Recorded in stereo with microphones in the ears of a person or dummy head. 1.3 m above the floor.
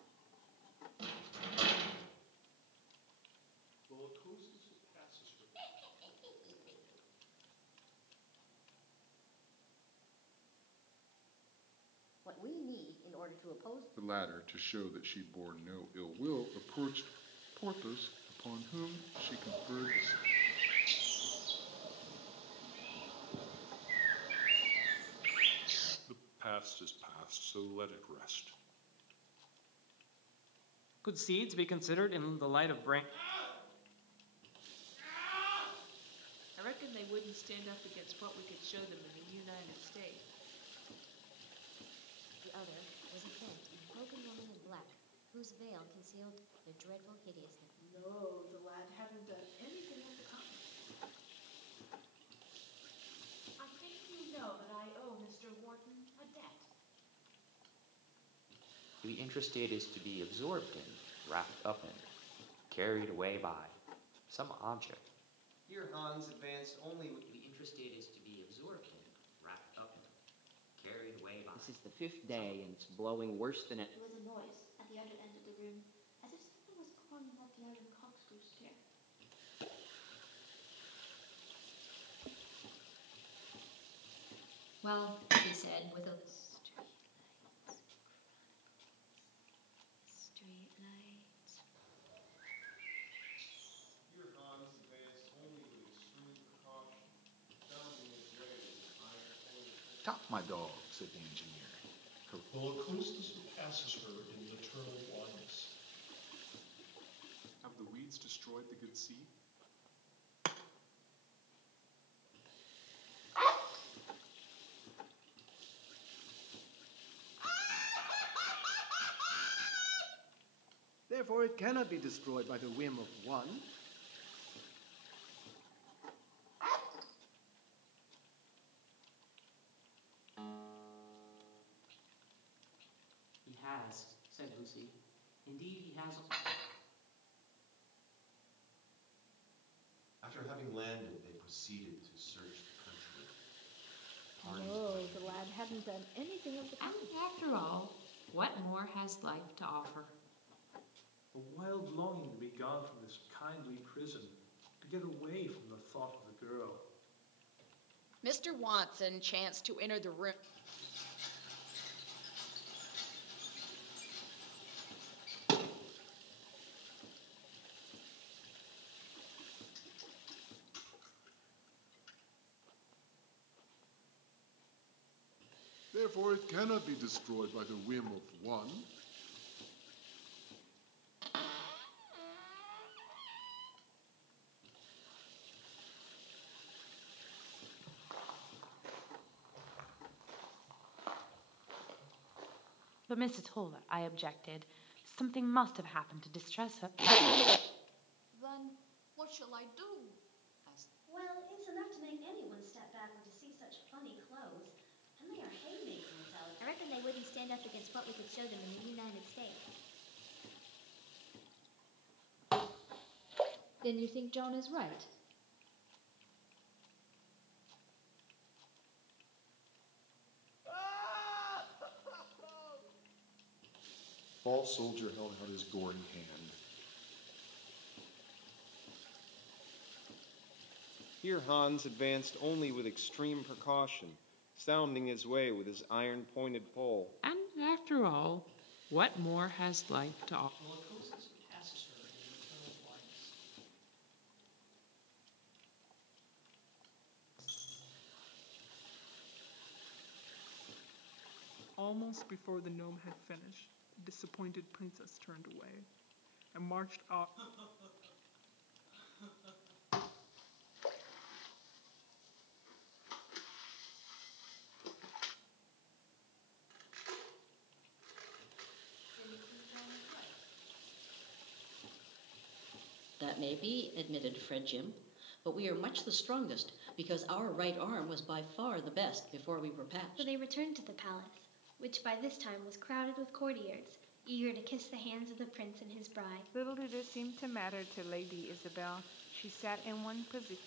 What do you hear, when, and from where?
1.0 s a rattle: 25° right (ahead or behind), 5 m
3.9 s a man speaking: 50° left (ahead or behind), 3.5 m
5.5 s laughter: 5° right (ahead or behind), 6.5 m
12.2 s a woman speaking: 15° left (ahead or behind), 1.9 m
14.0 s a man speaking: 10° right (ahead or behind), 1.4 m
19.1 s a bird: 30° right (ahead or behind), 1.2 m
26.1 s a man speaking: 40° right (ahead or behind), 1.2 m
31.0 s a man speaking: 60° left (ahead or behind), 0.8 m
33.1 s a scream: 55° right (ahead or behind), 9 m
36.6 s a woman speaking: 65° right (ahead or behind), 2.5 m
42.4 s a woman speaking: 75° right (ahead or behind), 1.9 m
47.8 s a woman speaking: 50° left (ahead or behind), 3 m
53.6 s a woman speaking: 10° left (ahead or behind), 6.5 m
59.0 s a man speaking: 15° right (ahead or behind), 1.1 m
65.7 s a man speaking: 10° right (ahead or behind), 7.5 m
67.3 s a man speaking: 75° left (ahead or behind), 3.5 m
71.5 s a man speaking: 10° right (ahead or behind), 0.7 m
74.0 s a woman speaking: 35° left (ahead or behind), 2.5 m
79.6 s a pop: 70° left (ahead or behind), 5.5 m
82.2 s knocking: 40° right (ahead or behind), 0.9 m
84.8 s a woman speaking: 80° left, 1.9 m
86.3 s whispering: 40° left (ahead or behind), 1.3 m
91.8 s a bird: 65° right (ahead or behind), 6.5 m
94.1 s a man speaking: 30° right (ahead or behind), 8 m
100.0 s a man speaking: centre (ahead or behind), 1.2 m
102.5 s a man speaking: 40° left (ahead or behind), 6.5 m
107.6 s a man speaking: 70° right (ahead or behind), 2 m
110.5 s chopping: 35° right (ahead or behind), 0.8 m
113.3 s a zipper: 5° left (ahead or behind), 2 m
117.4 s laughter: 75° left (ahead or behind), 2 m
121.1 s a man speaking: 40° right (ahead or behind), 1.1 m
126.6 s a zipper: 45° right (ahead or behind), 1.5 m
130.4 s a guitar: 5° right (ahead or behind), 2.5 m
133.5 s a man speaking: 65° left (ahead or behind), 3.5 m
136.3 s dishes clattering: centre (ahead or behind), 2.5 m
140.2 s a man speaking: 25° right (ahead or behind), 8 m
144.4 s a woman speaking: 10° right (ahead or behind), 0.7 m
146.8 s a woman speaking: 80° left, 1.8 m
151.3 s a man speaking: 65° left (ahead or behind), 2.5 m
158.2 s a woman speaking: 65° right (ahead or behind), 0.9 m
160.4 s cutlery clinking: 45° left (ahead or behind), 5 m
165.5 s a thud: 60° right (ahead or behind), 2.5 m
169.8 s a pop: 75° left (ahead or behind), 7 m
175.9 s a man speaking: 80° right, 1.5 m
181.2 s a cupboard door: 50° right (ahead or behind), 1.0 m
187.8 s footsteps: 60° right (ahead or behind), 3.5 m; by 193.0 s 15° right (ahead or behind), 5 m
193.1 s a woman speaking: 5° left (ahead or behind), 0.8 m
197.0 s a zipper: 5° left (ahead or behind), 0.6 m
198.3 s a woman speaking: 90° right, 2 m
201.1 s a woman speaking: 20° right (ahead or behind), 7.5 m
206.6 s a woman speaking: 50° left (ahead or behind), 1.6 m
212.5 s dishes clattering: 5° left (ahead or behind), 0.6 m
213.8 s a woman speaking: 20° right (ahead or behind), 1.0 m
220.7 s crying: 15° left (ahead or behind), 1.7 m
224.4 s a man speaking: 30° left (ahead or behind), 1.5 m
231.2 s a man speaking: 35° left (ahead or behind), 0.5 m
237.2 s a woman speaking: 50° left (ahead or behind), 0.5 m
240.6 s a man speaking: 40° right (ahead or behind), 7.5 m
247.4 s a dropped coin: 15° left (ahead or behind), 1.4 m
251.8 s a woman speaking: 50° left (ahead or behind), 0.6 m
257.4 s laughter: 25° right (ahead or behind), 7 m
259.9 s dishes clattering: 50° left (ahead or behind), 0.5 m
266.7 s cutlery clinking: 60° right (ahead or behind), 2 m
269.2 s a woman speaking: 65° left (ahead or behind), 3 m
273.2 s a woman speaking: 30° right (ahead or behind), 1.9 m
280.2 s a woman speaking: 45° right (ahead or behind), 1.9 m
286.5 s a woman speaking: 10° left (ahead or behind), 0.6 m